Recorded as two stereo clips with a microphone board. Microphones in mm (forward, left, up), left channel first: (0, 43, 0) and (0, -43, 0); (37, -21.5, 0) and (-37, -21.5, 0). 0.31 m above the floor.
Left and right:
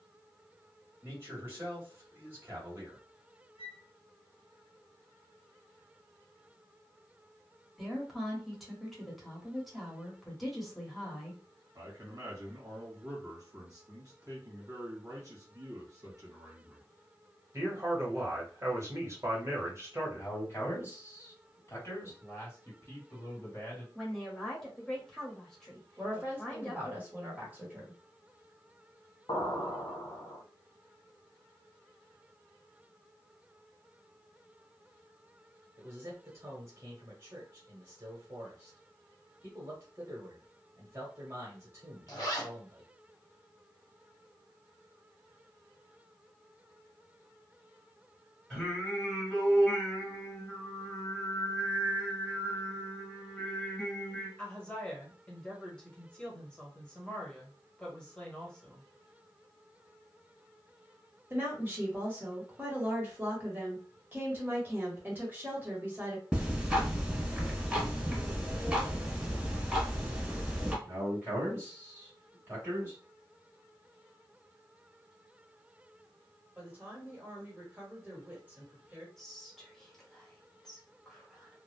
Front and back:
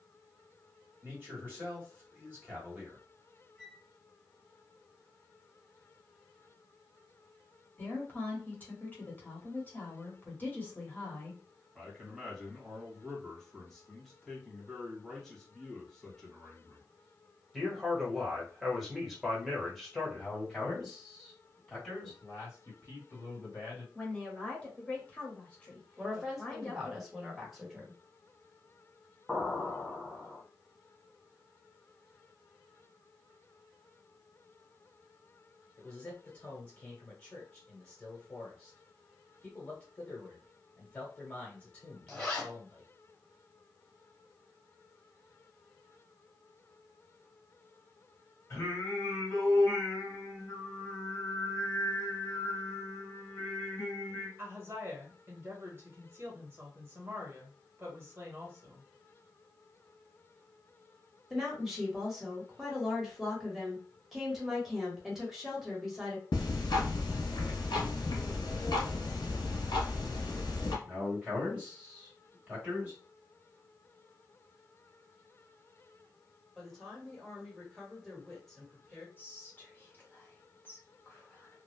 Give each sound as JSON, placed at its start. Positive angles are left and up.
{"t": 1.0, "sound": "a man speaking", "azimuth_deg": -135, "distance_m": 1.5}
{"t": 3.6, "sound": "a flute", "azimuth_deg": -90, "distance_m": 1.0}
{"t": 7.8, "sound": "a woman speaking", "azimuth_deg": -5, "distance_m": 1.0}
{"t": 11.8, "sound": "a man speaking", "azimuth_deg": -85, "distance_m": 1.4}
{"t": 17.5, "sound": "a man speaking", "azimuth_deg": -95, "distance_m": 1.3}
{"t": 20.1, "sound": "a man speaking", "azimuth_deg": 80, "distance_m": 1.6}
{"t": 22.1, "sound": "a man speaking", "azimuth_deg": 40, "distance_m": 1.7}
{"t": 23.9, "sound": "a woman speaking", "azimuth_deg": 20, "distance_m": 1.0}
{"t": 26.0, "sound": "a woman speaking", "azimuth_deg": -100, "distance_m": 1.1}
{"t": 29.3, "sound": "an explosion", "azimuth_deg": 85, "distance_m": 0.8}
{"t": 35.8, "sound": "a man speaking", "azimuth_deg": -60, "distance_m": 1.0}
{"t": 42.1, "sound": "a zipper", "azimuth_deg": 65, "distance_m": 1.4}
{"t": 48.5, "sound": "singing", "azimuth_deg": 20, "distance_m": 2.0}
{"t": 54.4, "sound": "a woman speaking", "azimuth_deg": 155, "distance_m": 1.1}
{"t": 61.3, "sound": "a woman speaking", "azimuth_deg": -100, "distance_m": 1.1}
{"t": 66.3, "sound": "ticking", "azimuth_deg": -10, "distance_m": 1.1}
{"t": 70.8, "sound": "a man speaking", "azimuth_deg": -130, "distance_m": 1.7}
{"t": 76.5, "sound": "a woman speaking", "azimuth_deg": -80, "distance_m": 1.3}
{"t": 79.2, "sound": "whispering", "azimuth_deg": 10, "distance_m": 1.2}